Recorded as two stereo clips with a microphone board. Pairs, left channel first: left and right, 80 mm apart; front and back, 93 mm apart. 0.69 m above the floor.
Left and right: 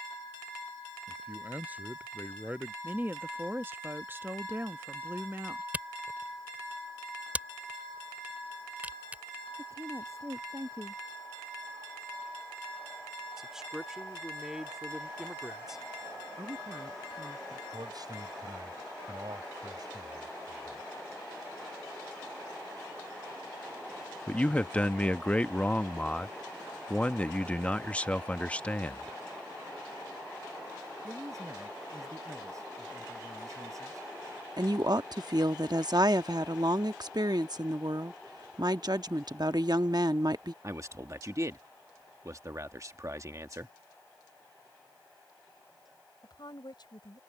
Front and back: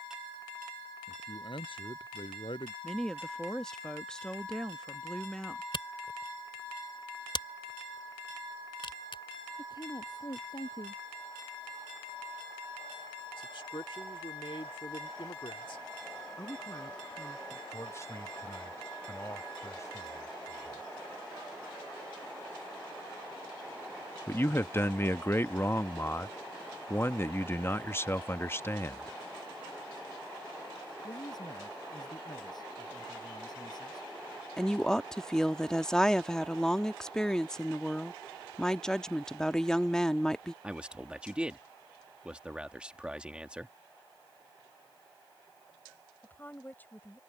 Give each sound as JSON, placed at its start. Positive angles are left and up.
{"t": 1.1, "sound": "a man speaking", "azimuth_deg": -20}
{"t": 2.8, "sound": "a woman speaking", "azimuth_deg": -75}
{"t": 5.7, "sound": "a camera shutter", "azimuth_deg": -20}
{"t": 9.6, "sound": "a woman speaking", "azimuth_deg": -40}
{"t": 13.4, "sound": "a man speaking", "azimuth_deg": -5}
{"t": 16.4, "sound": "a woman speaking", "azimuth_deg": -55}
{"t": 17.7, "sound": "a man speaking", "azimuth_deg": -60}
{"t": 24.3, "sound": "a man speaking", "azimuth_deg": 30}
{"t": 31.0, "sound": "a man speaking", "azimuth_deg": -40}
{"t": 34.6, "sound": "a woman speaking", "azimuth_deg": -80}
{"t": 40.6, "sound": "a man speaking", "azimuth_deg": -105}
{"t": 46.2, "sound": "a woman speaking", "azimuth_deg": 70}